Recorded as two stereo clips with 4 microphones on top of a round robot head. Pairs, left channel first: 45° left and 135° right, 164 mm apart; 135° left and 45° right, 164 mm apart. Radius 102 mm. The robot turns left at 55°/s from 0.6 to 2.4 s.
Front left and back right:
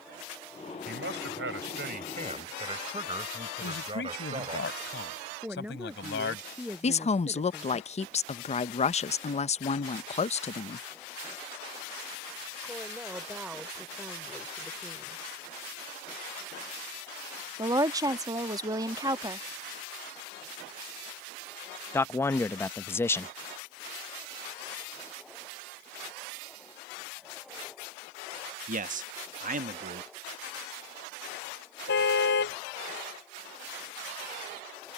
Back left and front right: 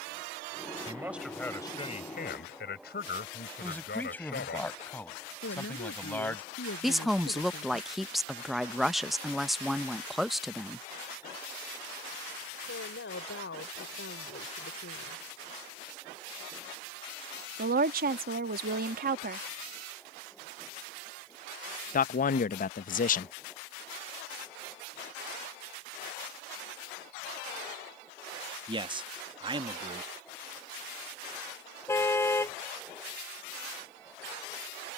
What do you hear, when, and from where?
0.8 s a man speaking: 110° right; by 4.6 s 165° left
3.6 s a man speaking: 55° left
5.4 s a woman speaking: 140° left
6.8 s a woman speaking: 45° left
12.6 s a woman speaking: 140° left
17.6 s a woman speaking: 70° right
21.9 s a man speaking: 115° left
28.7 s a man speaking: 105° right
31.9 s a car horn: 60° left